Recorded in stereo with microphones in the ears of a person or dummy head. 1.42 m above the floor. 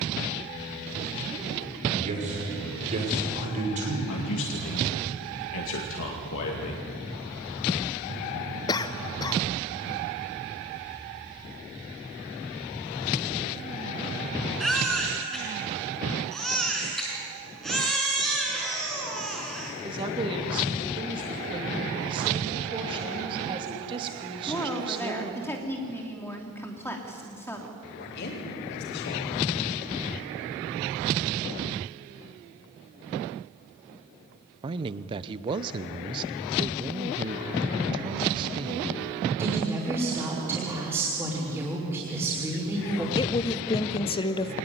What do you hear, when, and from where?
1.8 s a man speaking: 40° right (ahead or behind), 5.5 m
4.1 s a man speaking: 70° left (ahead or behind), 2.5 m
8.7 s a cough: 20° left (ahead or behind), 1.1 m
14.6 s a baby crying: centre (ahead or behind), 5 m
19.8 s a woman speaking: 30° right (ahead or behind), 2.5 m
24.5 s a woman speaking: 10° left (ahead or behind), 3 m
27.9 s a man speaking: 60° left (ahead or behind), 4.5 m
34.6 s a man speaking: 25° right (ahead or behind), 0.8 m
39.4 s a woman speaking: 15° right (ahead or behind), 4.5 m
43.2 s a woman speaking: 25° left (ahead or behind), 0.6 m